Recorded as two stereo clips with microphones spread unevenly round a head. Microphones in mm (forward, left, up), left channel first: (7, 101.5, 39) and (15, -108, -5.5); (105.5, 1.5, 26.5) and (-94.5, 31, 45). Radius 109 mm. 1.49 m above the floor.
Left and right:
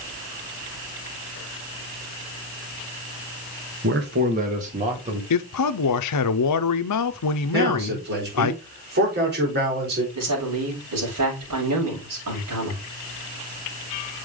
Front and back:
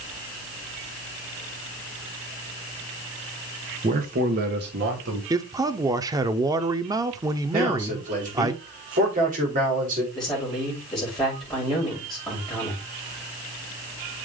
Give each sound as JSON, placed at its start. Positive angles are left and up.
{"t": 3.8, "sound": "a man speaking", "azimuth_deg": -130, "distance_m": 1.5}
{"t": 5.3, "sound": "a man speaking", "azimuth_deg": 100, "distance_m": 0.7}
{"t": 7.5, "sound": "a man speaking", "azimuth_deg": -135, "distance_m": 4.0}
{"t": 10.1, "sound": "a man speaking", "azimuth_deg": -95, "distance_m": 6.0}